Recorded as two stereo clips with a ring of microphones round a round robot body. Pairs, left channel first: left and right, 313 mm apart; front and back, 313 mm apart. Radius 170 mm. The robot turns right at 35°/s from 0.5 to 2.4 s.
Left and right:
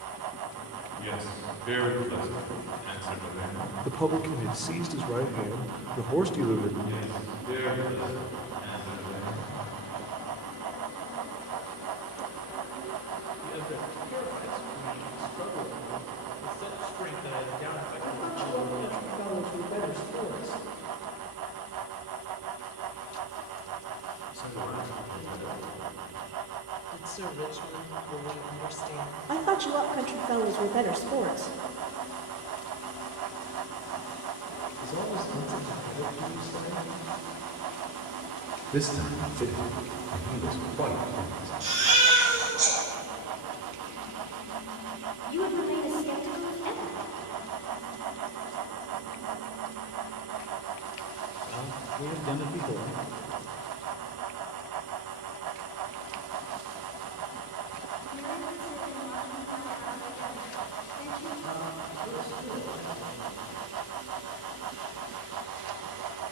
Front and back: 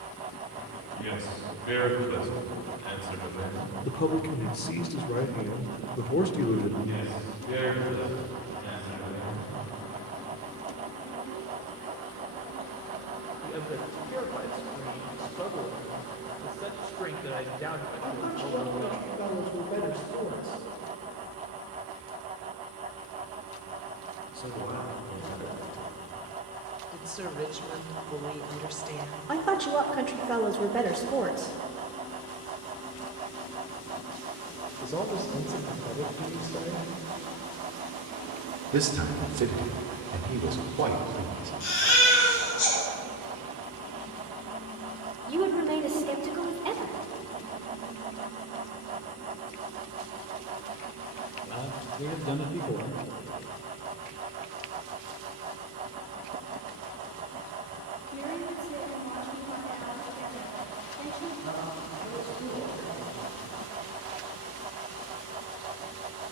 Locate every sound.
1.0 s a man speaking: 25° right, 3.5 m; by 3.8 s 25° left, 3.5 m
3.9 s a man speaking: straight ahead, 0.8 m
6.8 s a man speaking: 10° right, 5.5 m
13.4 s a man speaking: 70° left, 1.2 m
18.0 s a woman speaking: 45° left, 1.6 m
24.3 s a man speaking: 65° left, 3.5 m
26.9 s a woman speaking: 100° left, 1.1 m
29.3 s a woman speaking: 85° right, 0.7 m
34.8 s a man speaking: 75° left, 1.1 m
38.7 s a man speaking: 175° left, 1.1 m
41.6 s a baby crying: 20° right, 5 m
45.3 s a woman speaking: 115° left, 1.3 m
51.5 s a man speaking: 50° left, 0.9 m
58.1 s a woman speaking: 70° left, 3.5 m
61.4 s a man speaking: 45° right, 5.5 m